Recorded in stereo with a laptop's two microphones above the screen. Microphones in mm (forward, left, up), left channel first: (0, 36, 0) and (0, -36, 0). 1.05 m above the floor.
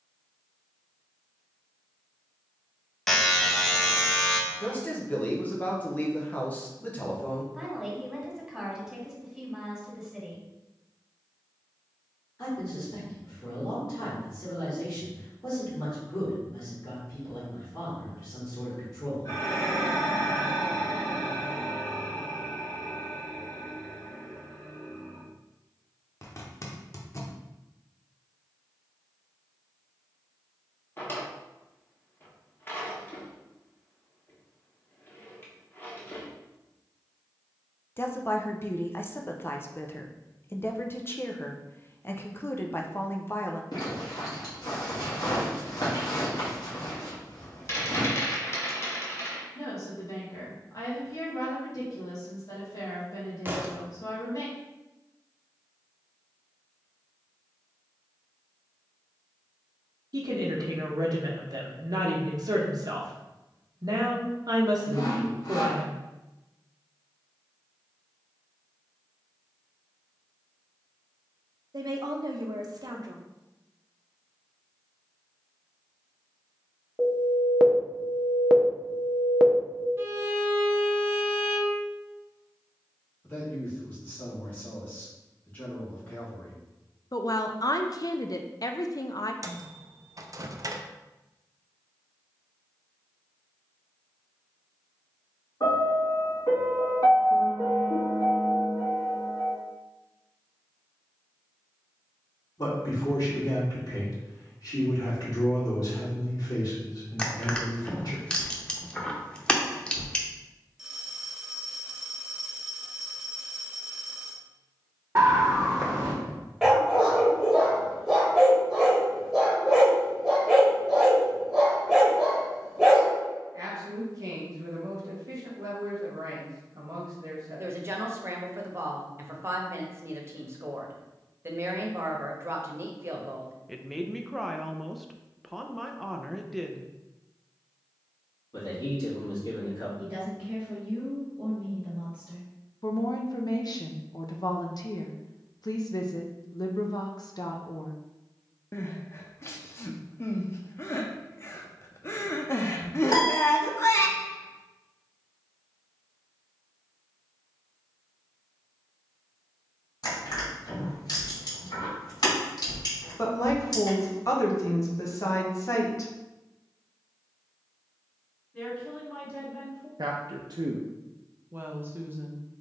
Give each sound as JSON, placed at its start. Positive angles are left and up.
{"t": 3.1, "sound": "a buzzer", "side_deg": 5, "distance_m": 0.8}
{"t": 4.6, "sound": "a man speaking", "side_deg": 20, "distance_m": 0.9}
{"t": 7.5, "sound": "a woman speaking", "side_deg": -5, "distance_m": 1.9}
{"t": 12.4, "sound": "a man speaking", "side_deg": 60, "distance_m": 2.0}
{"t": 19.2, "sound": "dishes clattering", "side_deg": 50, "distance_m": 1.3}
{"t": 26.2, "sound": "a zipper", "side_deg": 45, "distance_m": 0.8}
{"t": 31.0, "sound": "a drawer", "side_deg": 30, "distance_m": 1.4}
{"t": 38.0, "sound": "a woman speaking", "side_deg": 30, "distance_m": 0.5}
{"t": 43.7, "sound": "a zipper", "side_deg": 75, "distance_m": 1.8}
{"t": 47.7, "sound": "a rattle", "side_deg": 40, "distance_m": 1.9}
{"t": 49.5, "sound": "a woman speaking", "side_deg": 50, "distance_m": 1.6}
{"t": 53.5, "sound": "a thud", "side_deg": -25, "distance_m": 0.6}
{"t": 60.1, "sound": "a woman speaking", "side_deg": -60, "distance_m": 0.9}
{"t": 64.9, "sound": "sawing", "side_deg": 65, "distance_m": 1.7}
{"t": 71.7, "sound": "a woman speaking", "side_deg": -65, "distance_m": 0.7}
{"t": 77.0, "sound": "an alarm", "side_deg": -10, "distance_m": 1.0}
{"t": 80.0, "sound": "a violin", "side_deg": -35, "distance_m": 0.7}
{"t": 83.2, "sound": "a man speaking", "side_deg": 25, "distance_m": 2.5}
{"t": 87.1, "sound": "a woman speaking", "side_deg": 55, "distance_m": 0.5}
{"t": 89.4, "sound": "a microwave", "side_deg": -50, "distance_m": 0.5}
{"t": 95.6, "sound": "a piano", "side_deg": 65, "distance_m": 2.0}
{"t": 102.6, "sound": "a man speaking", "side_deg": 65, "distance_m": 2.0}
{"t": 107.2, "sound": "crushing", "side_deg": 15, "distance_m": 0.6}
{"t": 110.8, "sound": "a bell", "side_deg": -5, "distance_m": 0.8}
{"t": 115.2, "sound": "a scream", "side_deg": -30, "distance_m": 1.0}
{"t": 116.6, "sound": "a dog barking", "side_deg": -5, "distance_m": 1.4}
{"t": 123.5, "sound": "a man speaking", "side_deg": -55, "distance_m": 1.4}
{"t": 127.6, "sound": "a woman speaking", "side_deg": -35, "distance_m": 1.0}
{"t": 133.7, "sound": "a woman speaking", "side_deg": 0, "distance_m": 0.5}
{"t": 138.5, "sound": "a man speaking", "side_deg": 75, "distance_m": 1.9}
{"t": 140.0, "sound": "a woman speaking", "side_deg": -15, "distance_m": 1.5}
{"t": 142.8, "sound": "a woman speaking", "side_deg": 60, "distance_m": 0.5}
{"t": 148.7, "sound": "crying", "side_deg": 40, "distance_m": 0.6}
{"t": 153.1, "sound": "a piano", "side_deg": 55, "distance_m": 1.9}
{"t": 160.0, "sound": "crushing", "side_deg": 75, "distance_m": 2.5}
{"t": 163.2, "sound": "a woman speaking", "side_deg": 45, "distance_m": 1.1}
{"t": 168.5, "sound": "a woman speaking", "side_deg": 20, "distance_m": 2.0}
{"t": 170.0, "sound": "a man speaking", "side_deg": -70, "distance_m": 0.5}
{"t": 171.5, "sound": "a woman speaking", "side_deg": -30, "distance_m": 0.6}